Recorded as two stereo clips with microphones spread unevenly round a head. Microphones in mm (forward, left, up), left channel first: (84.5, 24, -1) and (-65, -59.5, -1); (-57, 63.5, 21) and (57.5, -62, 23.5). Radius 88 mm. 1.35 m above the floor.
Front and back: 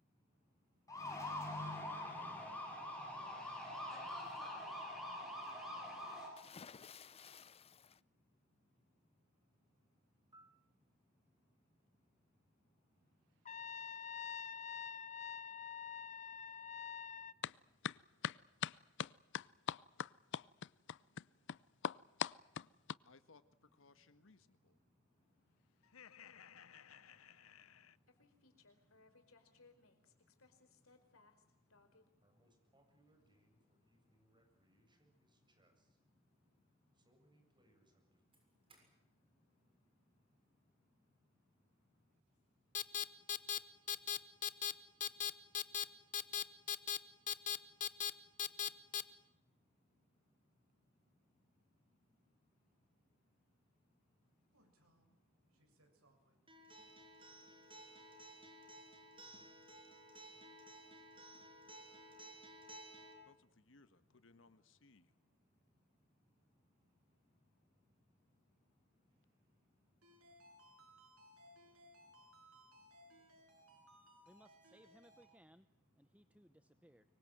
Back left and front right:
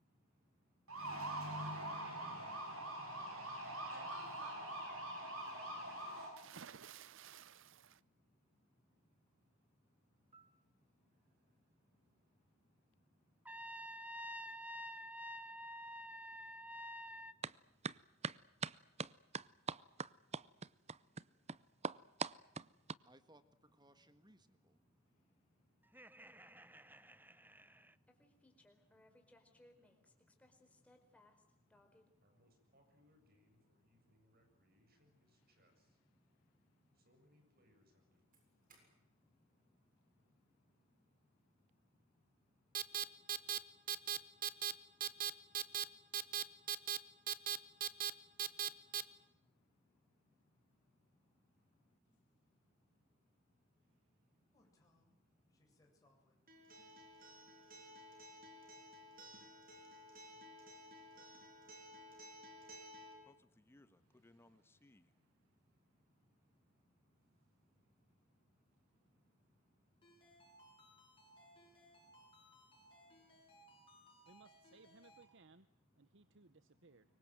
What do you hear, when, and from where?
0.9 s a siren: 45° right, 9 m; by 6.3 s 65° right, 15.5 m
6.4 s a splash: 30° right, 0.6 m
10.3 s a piano: 95° right, 1.3 m
13.4 s a trumpet: 30° left, 0.8 m
17.4 s a clap: 10° left, 0.5 m
23.1 s a man speaking: 20° left, 1.7 m
25.8 s laughter: 30° left, 0.9 m
28.1 s a woman speaking: 50° left, 5 m
32.2 s a man speaking: 85° right, 8 m
38.3 s a doorbell: 90° right, 7 m
42.8 s an alarm: 15° right, 1.1 m
54.5 s a man speaking: 155° right, 8 m
56.5 s a guitar: 90° right, 5 m
63.2 s a man speaking: 55° left, 1.4 m
70.0 s a ringtone: 165° right, 8.5 m
74.2 s a man speaking: 70° right, 0.9 m